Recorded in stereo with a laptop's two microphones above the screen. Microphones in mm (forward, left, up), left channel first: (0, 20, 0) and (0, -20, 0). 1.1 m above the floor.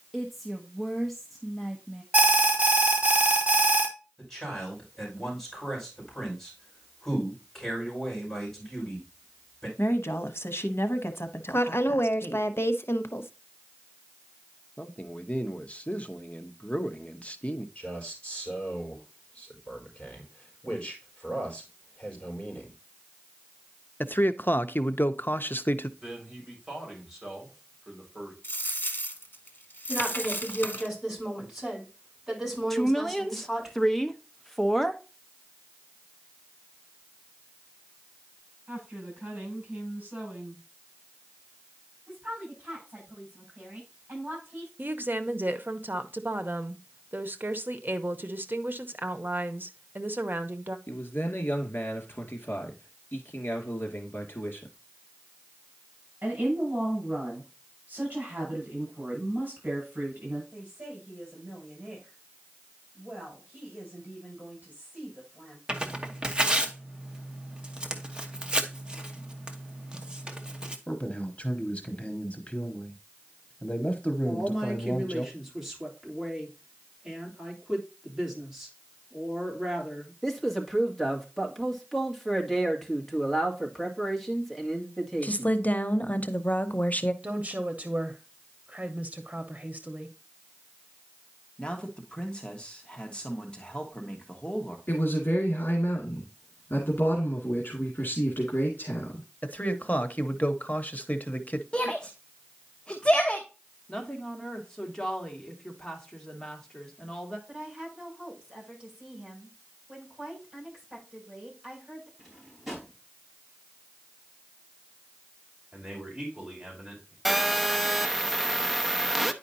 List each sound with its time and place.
0.1 s a woman speaking: centre (ahead or behind), 1.1 m
2.1 s an alarm: 35° right (ahead or behind), 1.1 m
4.2 s a man speaking: 5° left (ahead or behind), 5 m
9.8 s a woman speaking: 75° left (ahead or behind), 1.0 m
11.5 s a woman speaking: 75° left (ahead or behind), 0.8 m
14.8 s a man speaking: 30° left (ahead or behind), 0.9 m
17.8 s a man speaking: 25° left (ahead or behind), 4 m
24.0 s a man speaking: 55° left (ahead or behind), 0.6 m
26.0 s a man speaking: 10° right (ahead or behind), 5 m
28.4 s a dropped coin: 50° left (ahead or behind), 1.2 m
29.9 s a woman speaking: 15° right (ahead or behind), 6.5 m
32.7 s a woman speaking: 5° left (ahead or behind), 0.9 m
38.7 s a woman speaking: 40° right (ahead or behind), 7 m
42.1 s a woman speaking: 40° right (ahead or behind), 6.5 m
44.8 s a woman speaking: 50° right (ahead or behind), 0.8 m
50.9 s a man speaking: 60° left (ahead or behind), 2.5 m
56.2 s a woman speaking: 40° right (ahead or behind), 6.5 m
60.5 s a woman speaking: 35° right (ahead or behind), 6 m
65.7 s tearing paper: 20° right (ahead or behind), 1.1 m
70.9 s a man speaking: 30° left (ahead or behind), 0.9 m
74.2 s a woman speaking: 10° right (ahead or behind), 3 m
80.2 s a man speaking: 5° left (ahead or behind), 2.0 m
85.2 s a woman speaking: 40° left (ahead or behind), 0.6 m
87.2 s a woman speaking: 30° right (ahead or behind), 0.6 m
91.6 s a man speaking: 25° left (ahead or behind), 1.6 m
94.9 s a man speaking: 55° left (ahead or behind), 2.5 m
99.4 s a man speaking: 40° left (ahead or behind), 0.7 m
101.7 s a shout: 25° left (ahead or behind), 1.0 m
103.9 s a woman speaking: 15° left (ahead or behind), 2.5 m
107.5 s a woman speaking: 25° right (ahead or behind), 6.5 m
112.2 s a drawer: 5° right (ahead or behind), 4.5 m
115.7 s a man speaking: 15° right (ahead or behind), 4 m
117.2 s a phone buzzing: 5° right (ahead or behind), 0.8 m